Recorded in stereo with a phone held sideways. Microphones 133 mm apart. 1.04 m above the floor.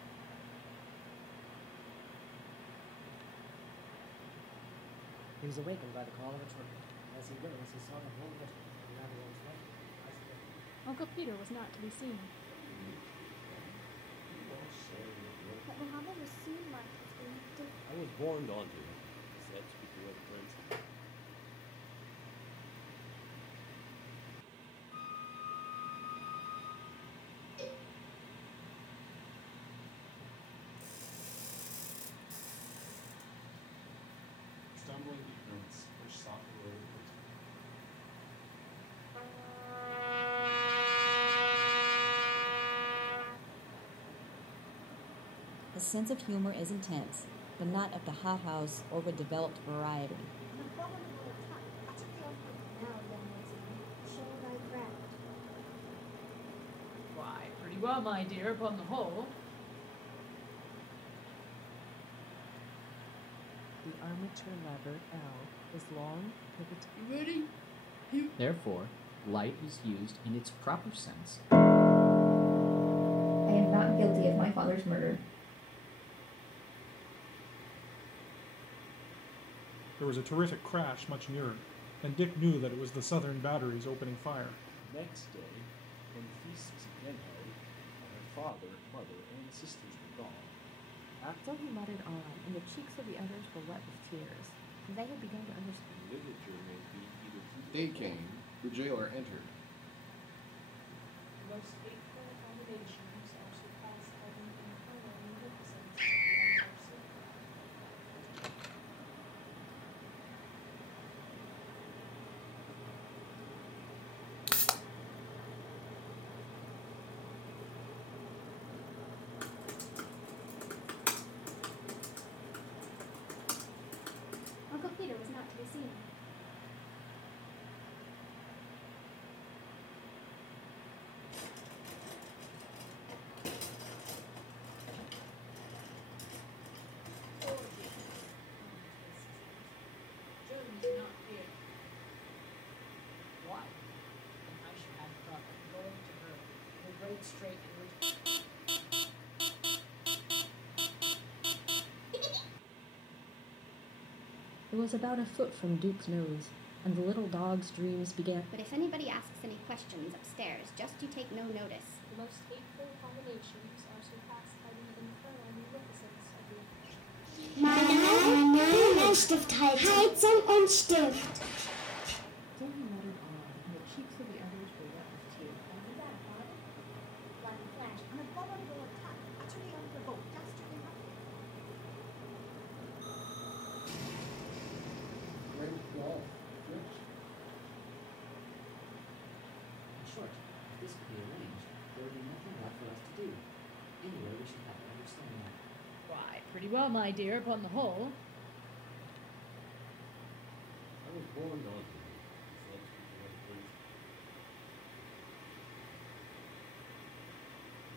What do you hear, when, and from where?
5.4 s a man speaking: 25° right (ahead or behind), 0.5 m; by 10.7 s 45° right (ahead or behind), 3.5 m
10.8 s a woman speaking: 30° left (ahead or behind), 0.6 m
12.5 s a man speaking: 45° right (ahead or behind), 3 m
15.7 s a woman speaking: 25° right (ahead or behind), 1.0 m
17.9 s a man speaking: 50° left (ahead or behind), 0.9 m
20.7 s tapping: 55° right (ahead or behind), 3 m
24.9 s a flute: 45° left (ahead or behind), 3.5 m
27.6 s a cowbell: 45° right (ahead or behind), 4 m
30.8 s crushing: 80° right, 3 m
34.7 s a man speaking: 45° right (ahead or behind), 3 m
39.1 s a trumpet: 40° right (ahead or behind), 1.3 m
45.8 s a woman speaking: 40° right (ahead or behind), 0.6 m
50.5 s a woman speaking: 15° left (ahead or behind), 1.4 m
52.7 s a woman speaking: 25° right (ahead or behind), 2 m
57.1 s a woman speaking: 5° right (ahead or behind), 1.6 m
63.8 s a woman speaking: 25° left (ahead or behind), 0.5 m
67.0 s a child speaking: 80° left, 1.1 m
68.4 s a man speaking: 35° left (ahead or behind), 0.6 m
71.5 s a piano: 25° left (ahead or behind), 0.5 m
73.5 s a woman speaking: 50° right (ahead or behind), 1.9 m
80.0 s a man speaking: 45° left (ahead or behind), 0.6 m
84.8 s a man speaking: 30° left (ahead or behind), 1.3 m
91.4 s a woman speaking: 15° right (ahead or behind), 0.6 m
95.9 s a man speaking: 70° right (ahead or behind), 1.4 m
97.7 s a man speaking: 50° right (ahead or behind), 1.3 m
101.4 s a woman speaking: 55° right (ahead or behind), 4 m
106.0 s a scream: 75° left (ahead or behind), 1.4 m
108.2 s a microwave: 5° right (ahead or behind), 0.7 m
114.5 s a pop: 10° left (ahead or behind), 0.8 m
119.4 s typing on a keyboard: 10° left (ahead or behind), 2 m
124.7 s a woman speaking: 20° left (ahead or behind), 2.5 m
131.3 s a drawer: 60° left (ahead or behind), 1.7 m
137.3 s a woman speaking: 80° right, 3.5 m
140.8 s a cowbell: 60° left (ahead or behind), 0.9 m
143.4 s a man speaking: 5° left (ahead or behind), 1.8 m
148.0 s an alarm: 40° right (ahead or behind), 0.8 m
152.1 s a giggle: 75° right (ahead or behind), 1.1 m
154.7 s a woman speaking: 30° right (ahead or behind), 0.7 m
158.5 s a woman speaking: 70° right (ahead or behind), 1.0 m
162.1 s a woman speaking: 35° right (ahead or behind), 1.2 m
166.7 s a cupboard door: 55° right (ahead or behind), 1.3 m
171.2 s an explosion: 10° left (ahead or behind), 1.0 m
172.6 s a woman speaking: 70° right (ahead or behind), 1.4 m
175.7 s a woman speaking: 55° right (ahead or behind), 4 m
178.1 s a woman speaking: 5° left (ahead or behind), 1.6 m
183.0 s an explosion: 80° left, 2.5 m
185.3 s a man speaking: 75° right (ahead or behind), 2.5 m
189.9 s a man speaking: 40° right (ahead or behind), 3.5 m
196.1 s a woman speaking: 70° right (ahead or behind), 0.8 m
201.0 s a man speaking: 70° right (ahead or behind), 1.7 m